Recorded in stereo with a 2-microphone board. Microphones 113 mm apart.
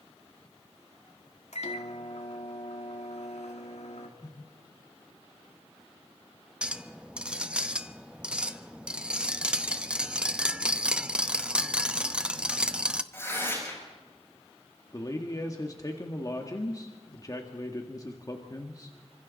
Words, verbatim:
The lady as has taken the lodgings, ejaculated Missus Clubkins,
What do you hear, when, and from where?
1.5 s a microwave: 75° left (ahead or behind), 2.5 m
4.2 s a whoosh: 30° left (ahead or behind), 5 m
6.6 s a clink: 10° right (ahead or behind), 0.7 m
13.1 s tearing paper: 20° left (ahead or behind), 7.5 m
14.9 s a man speaking: 30° left (ahead or behind), 1.7 m